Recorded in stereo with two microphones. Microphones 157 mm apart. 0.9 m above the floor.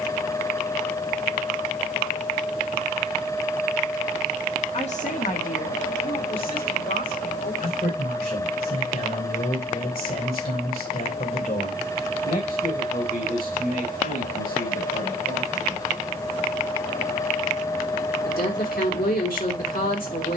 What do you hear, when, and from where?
4.7 s a woman speaking: 45° left (ahead or behind), 2 m; by 7.5 s 75° left (ahead or behind), 5 m
7.6 s a man speaking: 75° left (ahead or behind), 3 m
12.2 s a man speaking: 75° left (ahead or behind), 3.5 m
18.2 s a woman speaking: 80° left, 3.5 m